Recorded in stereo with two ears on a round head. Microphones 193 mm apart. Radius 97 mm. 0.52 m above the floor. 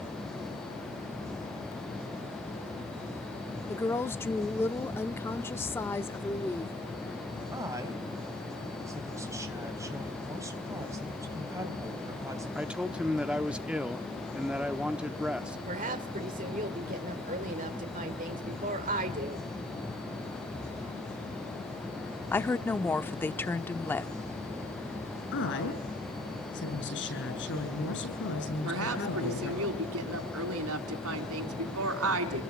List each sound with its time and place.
3.7 s a woman speaking: 10° left (ahead or behind), 0.8 m
7.5 s a woman speaking: 15° right (ahead or behind), 3.5 m
12.6 s a man speaking: 5° right (ahead or behind), 0.9 m
15.7 s a woman speaking: 35° right (ahead or behind), 1.9 m
22.3 s a woman speaking: 10° left (ahead or behind), 0.8 m
25.3 s a woman speaking: 60° left (ahead or behind), 8 m
28.6 s a woman speaking: 80° right, 4.5 m